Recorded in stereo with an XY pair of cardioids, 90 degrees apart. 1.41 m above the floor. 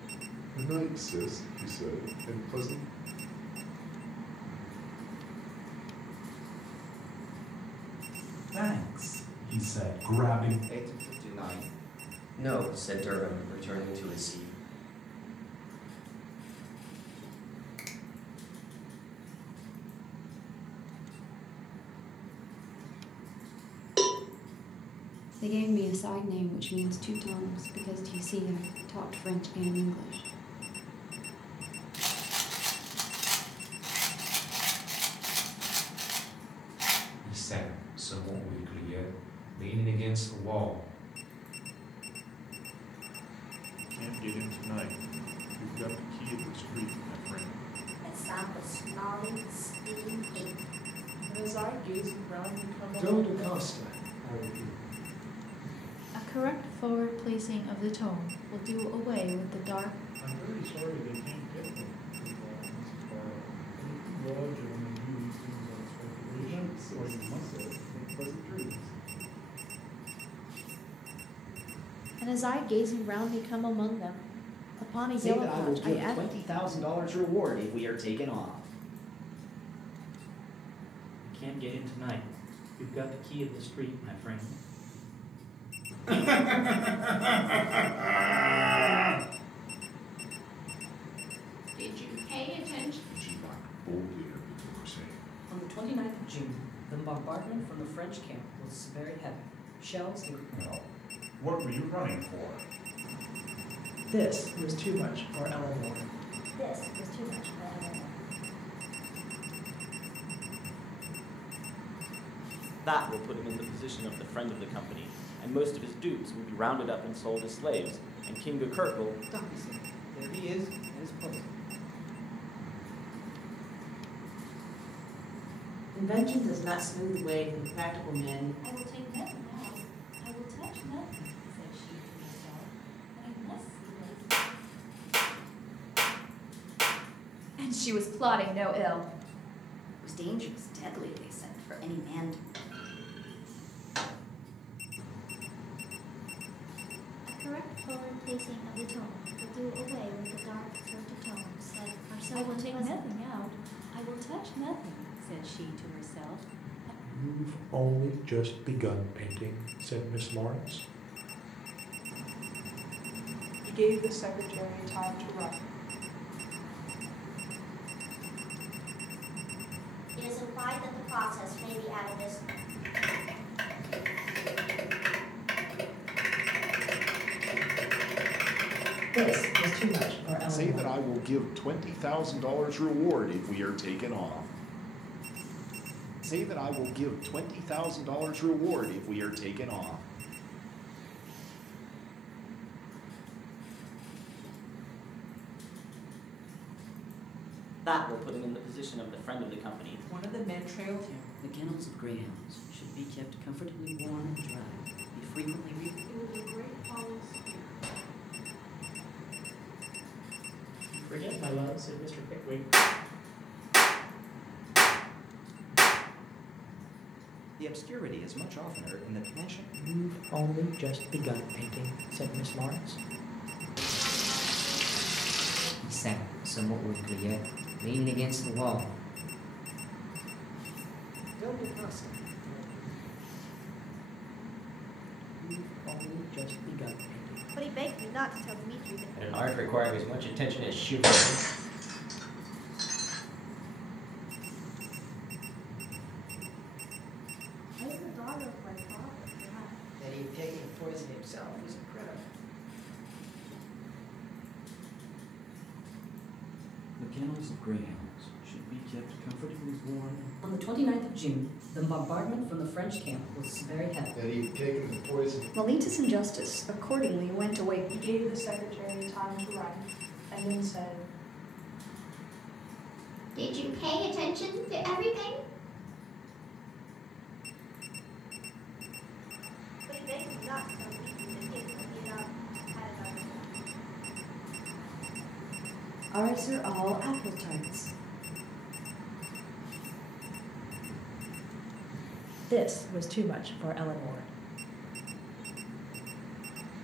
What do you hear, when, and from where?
0.6 s a man speaking: 60° right, 0.8 m
8.5 s a man speaking: 30° right, 2 m
10.7 s a man speaking: straight ahead, 1.1 m
12.4 s a man speaking: 15° left, 1.4 m
17.8 s a finger snap: 25° left, 0.8 m
24.0 s a cowbell: 30° right, 0.5 m
25.4 s a woman speaking: 45° left, 0.7 m
31.9 s a rattle: 5° right, 0.6 m
37.2 s a man speaking: straight ahead, 1.9 m
43.8 s a man speaking: 50° left, 0.6 m
48.0 s a woman speaking: 25° right, 1.7 m
51.3 s a woman speaking: 65° right, 0.8 m
53.0 s a man speaking: 15° right, 1.3 m
56.1 s a woman speaking: 55° left, 0.6 m
60.2 s a man speaking: 25° right, 1.8 m
66.4 s a man speaking: 5° right, 1.0 m
72.2 s a woman speaking: 20° left, 0.6 m
75.2 s a man speaking: 30° left, 0.6 m
81.2 s a man speaking: 10° right, 1.7 m
86.1 s laughter: 30° right, 1.1 m
91.8 s a woman speaking: 10° left, 2 m
93.1 s a man speaking: 60° left, 0.6 m
95.5 s a man speaking: 45° left, 1.0 m
100.5 s a man speaking: 10° left, 1.7 m
104.1 s a woman speaking: 30° left, 0.8 m
106.6 s a woman speaking: 15° right, 1.5 m
112.9 s a man speaking: 15° left, 0.5 m
119.3 s a man speaking: 10° left, 0.9 m
126.0 s a woman speaking: straight ahead, 1.8 m
128.6 s a woman speaking: 10° left, 1.9 m
134.3 s a clap: 40° right, 1.4 m
137.6 s a woman speaking: 10° right, 0.8 m
140.0 s a woman speaking: 40° left, 0.9 m
142.5 s a clunk: 40° right, 1.6 m
147.3 s a woman speaking: 10° right, 1.1 m
152.3 s a woman speaking: 35° right, 0.8 m
157.1 s a man speaking: 50° right, 0.7 m
163.7 s a woman speaking: 60° right, 0.7 m
170.2 s a woman speaking: 5° left, 1.9 m
172.5 s typing on a keyboard: 5° right, 1.8 m
179.1 s a woman speaking: 15° right, 1.9 m
180.5 s a man speaking: 25° left, 0.6 m
186.2 s a man speaking: 55° right, 0.6 m
197.9 s a man speaking: straight ahead, 1.0 m
200.1 s a woman speaking: 15° right, 1.1 m
201.4 s a man speaking: 55° left, 0.7 m
206.1 s a woman speaking: 15° right, 1.8 m
207.8 s a gunshot: 40° left, 1.0 m
210.9 s a man speaking: 5° left, 1.6 m
212.7 s a clap: 10° right, 1.6 m
217.6 s a man speaking: 45° right, 0.5 m
219.7 s a man speaking: 40° left, 0.5 m
223.8 s frying: 5° left, 0.6 m
225.8 s a man speaking: 10° left, 0.6 m
231.4 s a man speaking: 65° right, 0.7 m
235.3 s a man speaking: 60° left, 0.6 m
237.6 s a woman speaking: 15° right, 0.5 m
239.2 s a man speaking: 65° right, 1.0 m
241.0 s breaking glass: straight ahead, 2.0 m
247.8 s a woman speaking: 45° right, 1.6 m
250.0 s a man speaking: 35° right, 1.1 m
257.0 s a man speaking: 10° left, 0.6 m
260.4 s a man speaking: 15° right, 1.3 m
264.1 s a man speaking: 45° right, 1.1 m
265.6 s a woman speaking: 60° right, 0.6 m
267.9 s a woman speaking: 5° right, 2 m
273.4 s a woman speaking: 15° right, 1.9 m
279.9 s a woman speaking: 25° right, 1.8 m
286.1 s a woman speaking: 40° right, 1.4 m
292.5 s a woman speaking: 30° right, 0.6 m